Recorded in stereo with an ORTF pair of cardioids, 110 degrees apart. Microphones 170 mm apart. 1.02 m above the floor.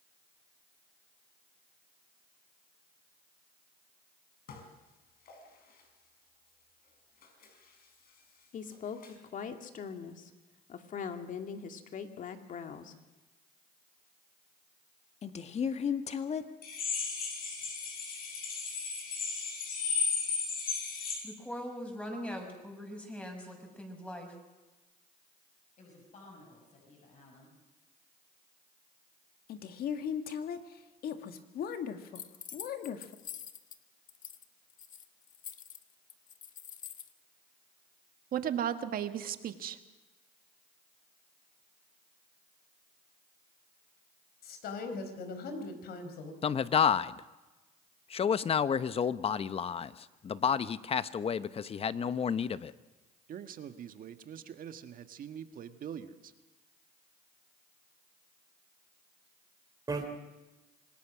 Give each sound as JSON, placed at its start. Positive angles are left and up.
{"t": 4.5, "sound": "dishes clattering", "azimuth_deg": 60, "distance_m": 5.5}
{"t": 8.5, "sound": "a woman speaking", "azimuth_deg": 50, "distance_m": 2.5}
{"t": 15.2, "sound": "a woman speaking", "azimuth_deg": 40, "distance_m": 2.0}
{"t": 16.6, "sound": "a drill", "azimuth_deg": 60, "distance_m": 8.5}
{"t": 21.2, "sound": "a woman speaking", "azimuth_deg": 10, "distance_m": 6.5}
{"t": 25.8, "sound": "a woman speaking", "azimuth_deg": 45, "distance_m": 6.5}
{"t": 29.5, "sound": "a woman speaking", "azimuth_deg": 65, "distance_m": 2.0}
{"t": 32.1, "sound": "keys jangling", "azimuth_deg": 50, "distance_m": 1.5}
{"t": 38.3, "sound": "a woman speaking", "azimuth_deg": -60, "distance_m": 1.7}
{"t": 44.4, "sound": "a woman speaking", "azimuth_deg": 70, "distance_m": 4.5}
{"t": 46.4, "sound": "a man speaking", "azimuth_deg": 35, "distance_m": 0.9}
{"t": 53.3, "sound": "a man speaking", "azimuth_deg": -55, "distance_m": 1.6}
{"t": 59.9, "sound": "a bicycle bell", "azimuth_deg": -20, "distance_m": 3.0}